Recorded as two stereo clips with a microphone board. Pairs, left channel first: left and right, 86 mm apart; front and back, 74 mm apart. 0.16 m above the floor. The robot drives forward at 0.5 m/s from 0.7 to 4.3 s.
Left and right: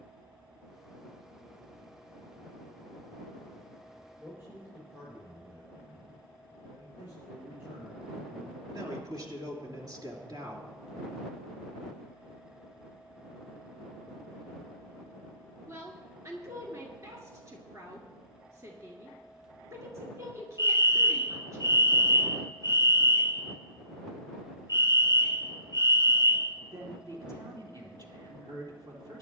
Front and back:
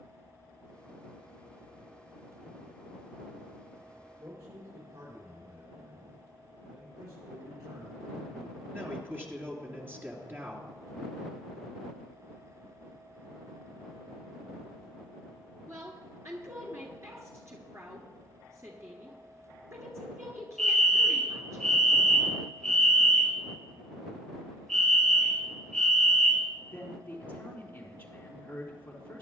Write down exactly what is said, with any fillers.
Now he pushed it open and stepped out. Well, I'm doing my best to crowd, said Davy, but it's a thing you can't hurry much. Then the Italian image man heard for the first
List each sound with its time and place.
4.2 s a man speaking: 150° right, 5.5 m
8.7 s a man speaking: 120° right, 3 m
15.7 s a woman speaking: 135° right, 2 m
20.6 s a fire alarm: 85° right, 2.5 m
26.7 s a man speaking: 65° right, 4 m